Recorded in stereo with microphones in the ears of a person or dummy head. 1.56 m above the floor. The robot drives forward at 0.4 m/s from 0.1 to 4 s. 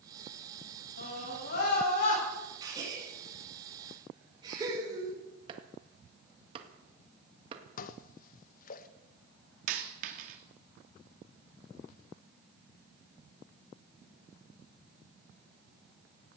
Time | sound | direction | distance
1.0 | a scream | 70° left (ahead or behind) | 9 m
2.6 | a gasp | 25° right (ahead or behind) | 8 m
5.5 | chopping | 35° right (ahead or behind) | 1.9 m
7.8 | dishes clattering | 55° left (ahead or behind) | 1.1 m
9.7 | a dropped coin | 55° right (ahead or behind) | 1.6 m